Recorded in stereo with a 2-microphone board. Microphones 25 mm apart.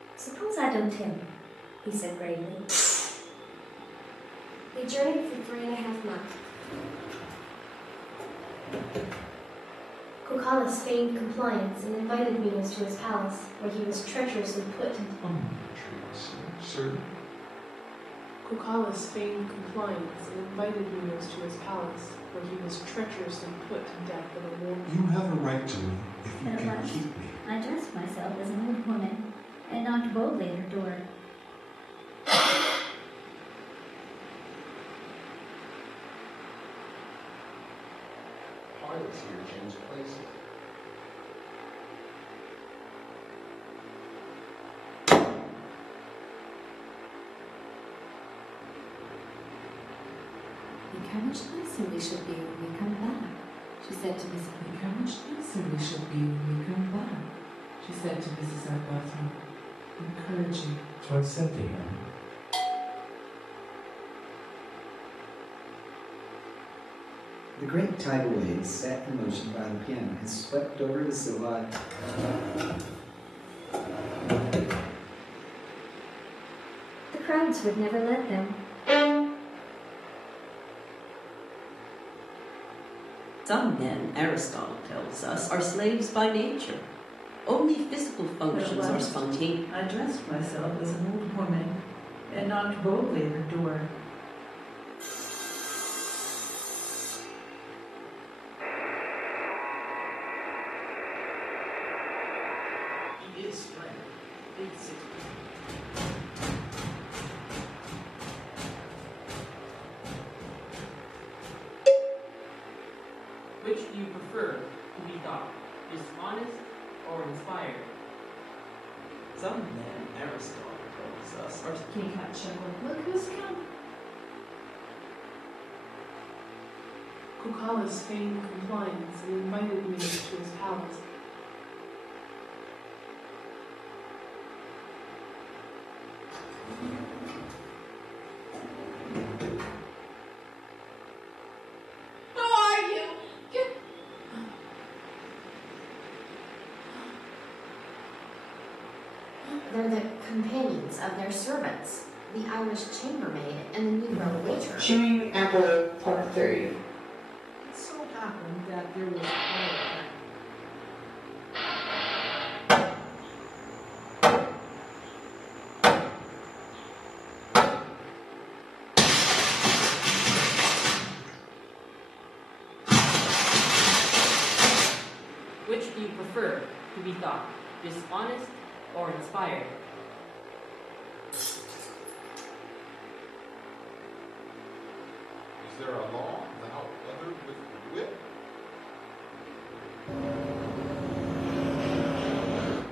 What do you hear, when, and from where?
0.2 s a woman speaking: 55° right (ahead or behind), 1.7 m
2.7 s breathing: 10° right (ahead or behind), 1.3 m
4.8 s a woman speaking: 15° right (ahead or behind), 1.4 m
6.3 s a drawer: 50° right (ahead or behind), 0.8 m
10.2 s a woman speaking: 45° right (ahead or behind), 1.6 m
15.2 s a man speaking: 15° left (ahead or behind), 1.5 m
18.4 s a woman speaking: 50° left (ahead or behind), 1.1 m
24.9 s a man speaking: 30° left (ahead or behind), 0.9 m
26.4 s a woman speaking: 25° left (ahead or behind), 0.8 m
32.3 s breathing: 25° left (ahead or behind), 0.7 m
38.7 s a man speaking: 30° left (ahead or behind), 1.7 m
45.1 s a door slam: 5° right (ahead or behind), 0.6 m
50.9 s a woman speaking: 5° left (ahead or behind), 1.1 m
54.6 s a woman speaking: 25° right (ahead or behind), 1.9 m
61.0 s a man speaking: 55° right (ahead or behind), 2.5 m
62.5 s a bell: 55° left (ahead or behind), 0.6 m
67.6 s a man speaking: 10° right (ahead or behind), 1.9 m
71.7 s a drawer: 25° left (ahead or behind), 0.7 m
77.1 s a woman speaking: 25° left (ahead or behind), 2 m
78.9 s a violin: 55° left (ahead or behind), 0.5 m
83.5 s a woman speaking: 20° left (ahead or behind), 0.8 m
88.5 s a woman speaking: 25° right (ahead or behind), 1.2 m
95.0 s sawing: 85° left, 0.7 m
98.6 s a buzzer: 40° left (ahead or behind), 1.4 m
103.2 s a man speaking: 55° right (ahead or behind), 2.0 m
105.1 s a rattle: 35° left (ahead or behind), 1.3 m
111.9 s a cowbell: 5° left (ahead or behind), 1.3 m
113.6 s a man speaking: 70° left (ahead or behind), 1.8 m
119.4 s a woman speaking: 40° left (ahead or behind), 0.9 m
121.9 s a woman speaking: 25° left (ahead or behind), 1.9 m
127.4 s a woman speaking: 45° left (ahead or behind), 1.5 m
130.0 s tearing paper: 15° right (ahead or behind), 0.9 m
136.3 s a drawer: 80° right, 1.3 m
142.4 s a shout: 10° right (ahead or behind), 1.8 m
144.3 s a gasp: 30° left (ahead or behind), 1.6 m
149.7 s a woman speaking: 55° right (ahead or behind), 1.7 m
154.1 s chewing: 60° right (ahead or behind), 1.0 m
157.6 s a woman speaking: 20° left (ahead or behind), 1.0 m
159.2 s dishes clattering: 10° left (ahead or behind), 0.9 m
162.7 s hammering: 60° right (ahead or behind), 2.5 m
169.0 s crumpling: 30° right (ahead or behind), 1.1 m
175.7 s a man speaking: 30° right (ahead or behind), 0.8 m
181.3 s a dropped coin: 85° left, 2 m
185.6 s a man speaking: 30° left (ahead or behind), 0.9 m
190.1 s running footsteps: 45° right (ahead or behind), 1.1 m; by 192.8 s 55° left (ahead or behind), 0.7 m